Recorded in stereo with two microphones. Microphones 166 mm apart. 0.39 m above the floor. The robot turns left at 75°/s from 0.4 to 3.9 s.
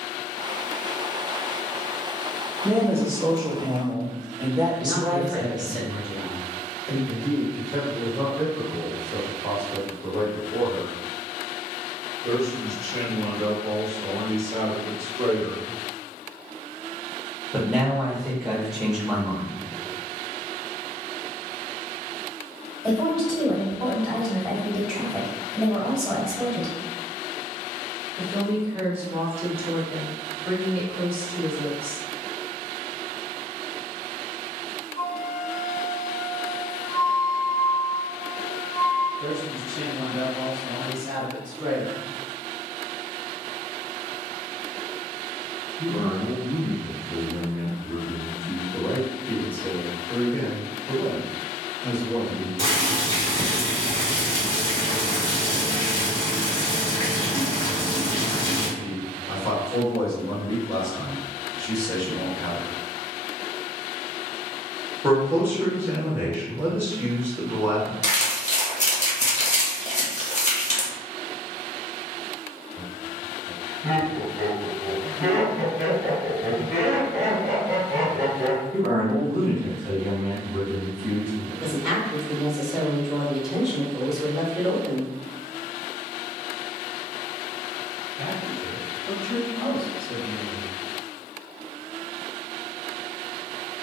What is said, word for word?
Man is a social animal, and that describes us. And indeed, the temple was not difficult, except the prospect of the right before her. Gershom's chin wound up also, and he sat a bit straighter. But now I think I've changed my mind. They formed, too, an important item of everyday traffic, and they were also exploited. The foamy curves wafted toward him, bringing it close to his lips. Gershom's chin wound up also, and he sat a bit straighter. You are an old movie for a young man who is to the right, he would say, or again, the left, as well. I fought four boys in one week last time. She says she won't have it. For a closer examination, let us use the Latin. You are an old lunatic, said a young man who had been refused. As an act which would necessarily draw the attention of those who had left it open. Advocate of church policy, said the young man.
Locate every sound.
2.6 s a woman speaking: 5° right (ahead or behind), 0.8 m; by 5.8 s 25° right (ahead or behind), 0.8 m
4.8 s a man speaking: 35° left (ahead or behind), 1.6 m
7.1 s a man speaking: 15° left (ahead or behind), 1.7 m
12.2 s a man speaking: 40° right (ahead or behind), 1.0 m
17.5 s a man speaking: 5° right (ahead or behind), 0.8 m
22.8 s a woman speaking: 5° right (ahead or behind), 1.9 m
28.2 s a woman speaking: 15° right (ahead or behind), 1.4 m
35.0 s a flute: 5° right (ahead or behind), 1.5 m
39.2 s a man speaking: 20° right (ahead or behind), 1.4 m
45.8 s a man speaking: 40° left (ahead or behind), 1.1 m
48.7 s a man speaking: 15° left (ahead or behind), 0.8 m
52.6 s boiling: 20° left (ahead or behind), 1.5 m
58.8 s a man speaking: 25° left (ahead or behind), 1.3 m
65.0 s a man speaking: 15° right (ahead or behind), 0.9 m
68.0 s crumpling: 45° left (ahead or behind), 0.8 m
72.8 s laughter: 5° right (ahead or behind), 1.9 m
78.7 s a man speaking: 10° right (ahead or behind), 1.9 m
81.6 s a woman speaking: 5° right (ahead or behind), 0.8 m
88.1 s a man speaking: 40° left (ahead or behind), 2.0 m